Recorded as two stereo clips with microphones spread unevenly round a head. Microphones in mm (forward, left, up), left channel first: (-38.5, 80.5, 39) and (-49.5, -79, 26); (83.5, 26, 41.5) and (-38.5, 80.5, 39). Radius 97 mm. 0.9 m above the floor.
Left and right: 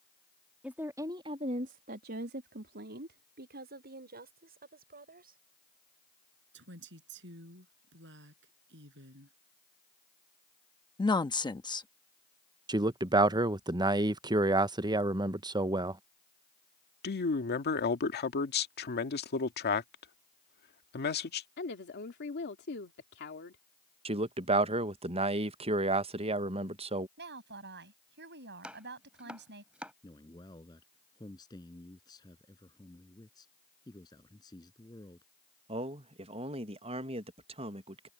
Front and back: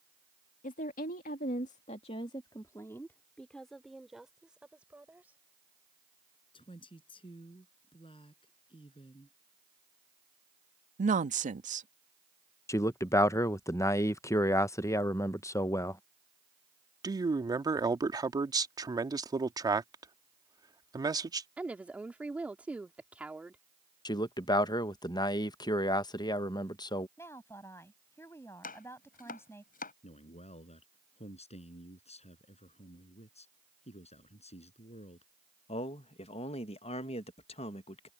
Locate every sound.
0.6 s a woman speaking: 10° right; by 5.4 s 120° right
6.5 s a woman speaking: 85° right
11.0 s a woman speaking: 150° left
12.7 s a man speaking: 75° right
17.0 s a man speaking: 95° left
21.6 s a woman speaking: 75° left
24.1 s a man speaking: 70° right
27.2 s a woman speaking: 100° right
28.6 s chopping: 10° right
30.0 s a man speaking: 15° left
35.7 s a man speaking: 55° right